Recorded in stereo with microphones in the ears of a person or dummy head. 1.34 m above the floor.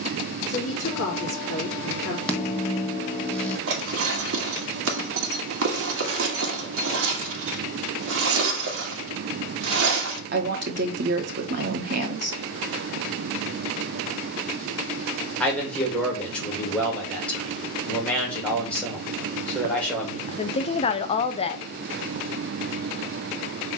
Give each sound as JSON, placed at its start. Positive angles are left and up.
{"t": 0.5, "sound": "a woman speaking", "side_deg": 50, "distance_m": 3.0}
{"t": 2.3, "sound": "a microwave", "side_deg": 5, "distance_m": 1.7}
{"t": 3.7, "sound": "dishes clattering", "side_deg": -75, "distance_m": 1.8}
{"t": 10.3, "sound": "a woman speaking", "side_deg": -50, "distance_m": 1.4}
{"t": 15.4, "sound": "a man speaking", "side_deg": 10, "distance_m": 2.5}
{"t": 20.3, "sound": "a woman speaking", "side_deg": 35, "distance_m": 0.7}